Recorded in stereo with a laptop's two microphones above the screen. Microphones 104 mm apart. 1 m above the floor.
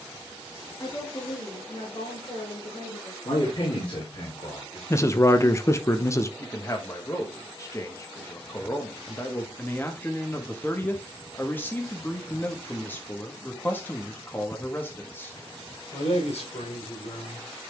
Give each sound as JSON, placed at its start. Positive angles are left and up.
{"t": 0.8, "sound": "a woman speaking", "side_deg": 35, "distance_m": 2.5}
{"t": 3.2, "sound": "a man speaking", "side_deg": 50, "distance_m": 3.0}
{"t": 4.9, "sound": "a man speaking", "side_deg": 25, "distance_m": 0.8}
{"t": 6.4, "sound": "a man speaking", "side_deg": 30, "distance_m": 1.4}
{"t": 9.6, "sound": "a man speaking", "side_deg": 20, "distance_m": 1.2}
{"t": 15.9, "sound": "a man speaking", "side_deg": 85, "distance_m": 3.0}